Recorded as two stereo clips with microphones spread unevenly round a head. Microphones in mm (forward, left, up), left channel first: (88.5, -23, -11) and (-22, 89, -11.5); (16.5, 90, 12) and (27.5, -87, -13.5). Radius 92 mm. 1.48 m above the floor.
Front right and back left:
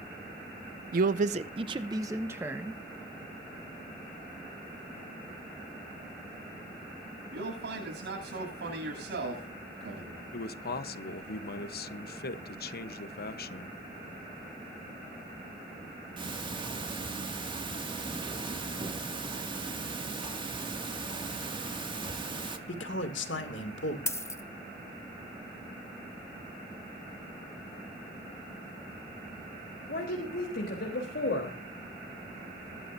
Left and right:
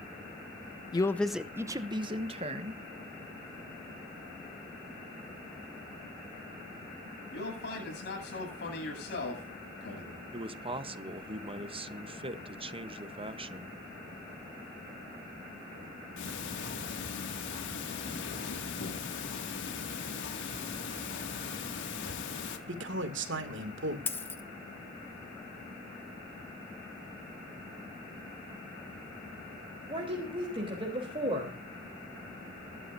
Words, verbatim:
You will visit each of these in turn. You'll find it's not so funny yourself. It was possible he might have seen fit to change the fashion. He colored slightly and pulled. Why didn't we think of it before?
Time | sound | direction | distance
0.9 | a man speaking | 150° left | 0.6 m
7.3 | a man speaking | 130° left | 9.5 m
10.3 | a man speaking | 25° right | 1.1 m
16.2 | ticking | 75° left | 2.5 m
22.7 | a man speaking | 75° right | 2.5 m
24.1 | a dropped coin | 25° left | 1.7 m
29.9 | a woman speaking | 25° right | 3.5 m